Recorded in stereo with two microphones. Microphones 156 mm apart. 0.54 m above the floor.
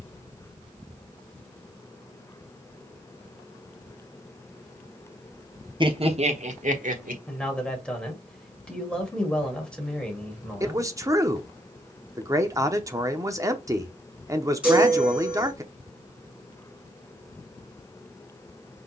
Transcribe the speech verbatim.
And now that I've done it, do you love me well enough to marry me, Mona? It was true. The great auditorium was empty and was gradually darkening.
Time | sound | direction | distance
5.8 | laughter | 30° right (ahead or behind) | 0.9 m
7.3 | a man speaking | 5° left (ahead or behind) | 2 m
10.6 | a man speaking | 20° right (ahead or behind) | 0.8 m
14.6 | a chime | 5° right (ahead or behind) | 3.5 m